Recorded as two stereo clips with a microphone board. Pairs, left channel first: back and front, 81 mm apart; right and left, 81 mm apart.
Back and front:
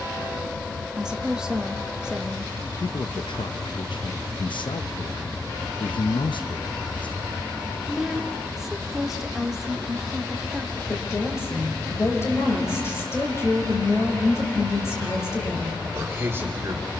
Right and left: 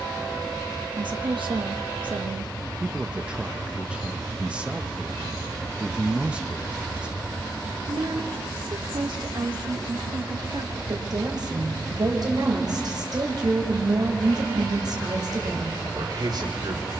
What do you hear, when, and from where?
1.0 s a woman speaking: 80° left, 1.2 m
2.8 s a man speaking: 165° left, 0.7 m
7.9 s a woman speaking: 85° left, 2.5 m
10.9 s a woman speaking: 125° left, 6 m
15.9 s a man speaking: 60° left, 4 m